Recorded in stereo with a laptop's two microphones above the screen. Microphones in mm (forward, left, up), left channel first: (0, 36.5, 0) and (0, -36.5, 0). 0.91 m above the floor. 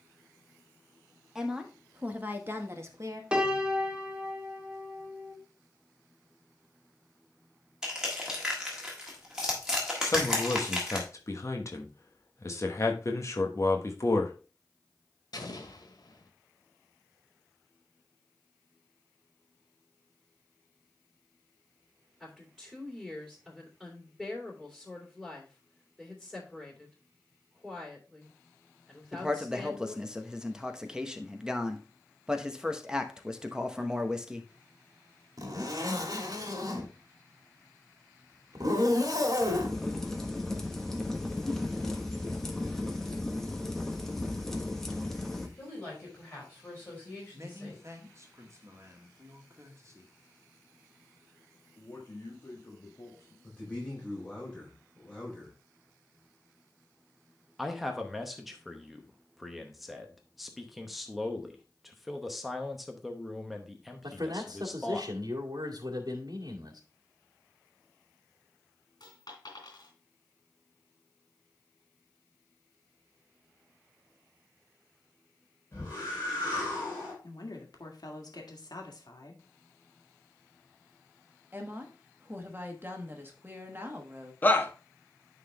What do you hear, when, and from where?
1.4 s a woman speaking: 10° right (ahead or behind), 1.8 m; by 3.2 s 45° right (ahead or behind), 1.4 m
3.3 s a piano: 15° right (ahead or behind), 0.8 m
7.8 s crushing: 10° right (ahead or behind), 1.5 m
10.1 s a man speaking: 40° left (ahead or behind), 1.1 m
15.3 s an explosion: 70° left (ahead or behind), 1.4 m
22.2 s a woman speaking: 5° right (ahead or behind), 3.5 m
29.1 s a man speaking: 10° right (ahead or behind), 1.1 m
35.4 s a zipper: 60° right (ahead or behind), 1.4 m
39.4 s a crack: 5° left (ahead or behind), 1.3 m
45.6 s a woman speaking: 25° left (ahead or behind), 4.5 m
47.3 s a man speaking: 40° right (ahead or behind), 1.5 m
51.8 s a man speaking: 35° left (ahead or behind), 1.6 m
53.4 s a man speaking: 15° left (ahead or behind), 3.5 m
57.6 s a man speaking: 5° right (ahead or behind), 0.7 m
64.0 s a man speaking: 65° right (ahead or behind), 2 m
69.0 s a dropped coin: 70° left (ahead or behind), 3 m
75.7 s a whoosh: 35° left (ahead or behind), 3.5 m
77.2 s a woman speaking: 65° left (ahead or behind), 1.8 m
81.5 s a woman speaking: 30° right (ahead or behind), 1.2 m
84.4 s a shout: 25° left (ahead or behind), 1.2 m